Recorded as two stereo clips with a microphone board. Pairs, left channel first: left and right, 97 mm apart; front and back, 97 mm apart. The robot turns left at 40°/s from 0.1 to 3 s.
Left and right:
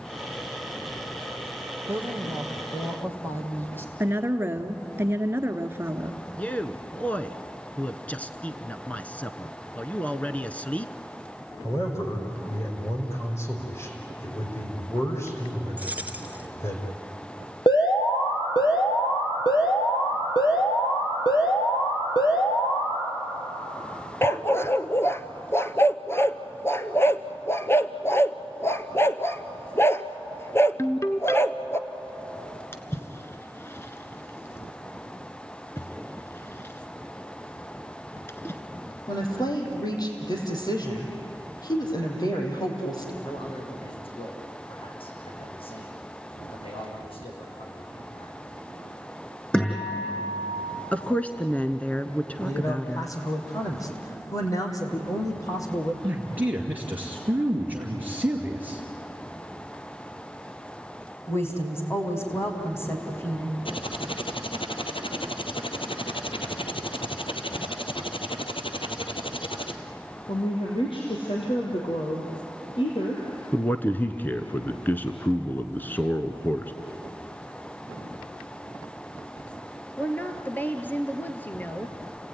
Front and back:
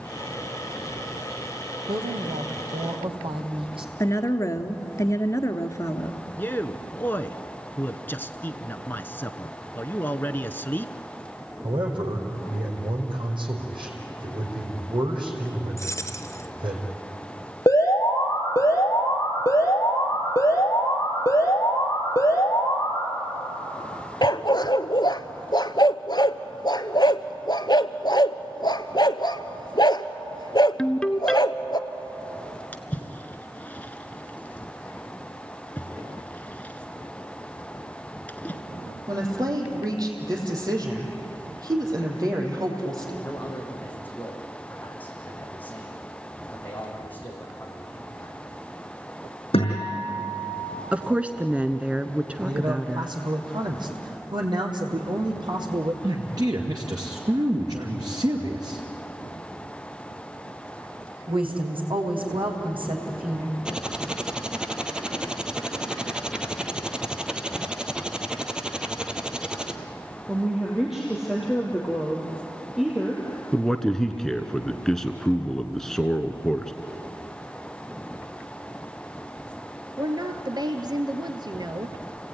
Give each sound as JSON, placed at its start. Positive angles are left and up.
{"t": 1.9, "sound": "a woman speaking", "azimuth_deg": -155, "distance_m": 3.5}
{"t": 4.0, "sound": "a woman speaking", "azimuth_deg": -35, "distance_m": 1.5}
{"t": 6.4, "sound": "a man speaking", "azimuth_deg": 40, "distance_m": 1.1}
{"t": 11.6, "sound": "a man speaking", "azimuth_deg": 150, "distance_m": 5.0}
{"t": 15.8, "sound": "keys jangling", "azimuth_deg": -30, "distance_m": 1.2}
{"t": 17.7, "sound": "an alarm", "azimuth_deg": 55, "distance_m": 4.0}
{"t": 24.2, "sound": "a dog barking", "azimuth_deg": 30, "distance_m": 0.8}
{"t": 30.8, "sound": "a ringtone", "azimuth_deg": 75, "distance_m": 0.8}
{"t": 32.7, "sound": "a splash", "azimuth_deg": 60, "distance_m": 1.4}
{"t": 39.1, "sound": "a woman speaking", "azimuth_deg": 135, "distance_m": 4.5}
{"t": 43.2, "sound": "a man speaking", "azimuth_deg": 75, "distance_m": 7.5}
{"t": 49.5, "sound": "a guitar", "azimuth_deg": 10, "distance_m": 6.5}
{"t": 50.9, "sound": "a woman speaking", "azimuth_deg": 130, "distance_m": 1.1}
{"t": 52.4, "sound": "a man speaking", "azimuth_deg": 140, "distance_m": 4.0}
{"t": 56.0, "sound": "a man speaking", "azimuth_deg": -155, "distance_m": 2.0}
{"t": 61.3, "sound": "a woman speaking", "azimuth_deg": 155, "distance_m": 5.0}
{"t": 63.6, "sound": "typing on a keyboard", "azimuth_deg": 100, "distance_m": 1.9}
{"t": 70.3, "sound": "a woman speaking", "azimuth_deg": 95, "distance_m": 3.5}
{"t": 73.5, "sound": "a man speaking", "azimuth_deg": 75, "distance_m": 1.1}
{"t": 80.0, "sound": "a woman speaking", "azimuth_deg": 155, "distance_m": 1.8}